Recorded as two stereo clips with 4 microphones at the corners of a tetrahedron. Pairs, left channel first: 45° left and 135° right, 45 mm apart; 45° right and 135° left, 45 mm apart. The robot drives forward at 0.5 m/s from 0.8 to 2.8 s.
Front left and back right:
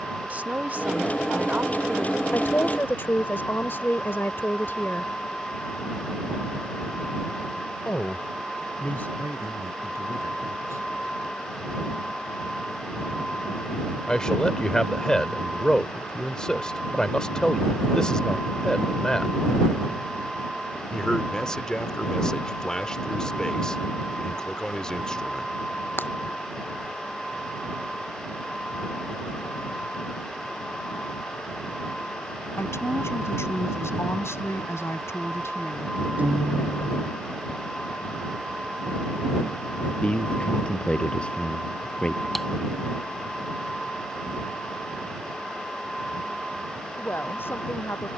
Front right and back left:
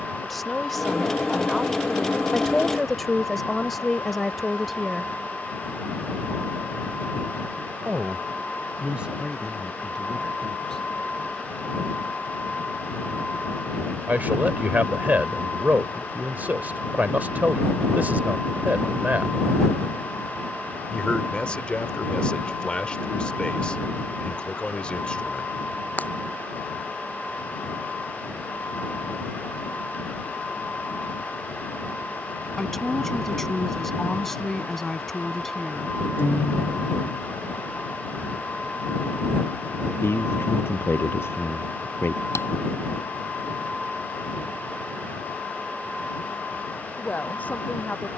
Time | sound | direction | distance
0.2 | a woman speaking | 135° right | ?
2.3 | a woman speaking | 35° left | ?
7.8 | a man speaking | 75° left | ?
9.2 | a man speaking | 125° right | ?
14.1 | a man speaking | 110° left | ?
20.9 | a man speaking | 15° right | ?
26.0 | breaking glass | 5° left | ?
32.6 | a woman speaking | 35° left | ?
36.2 | a guitar | 80° right | ?
40.0 | a man speaking | 25° right | ?
42.4 | tapping | 45° right | ?
47.0 | a woman speaking | 5° left | ?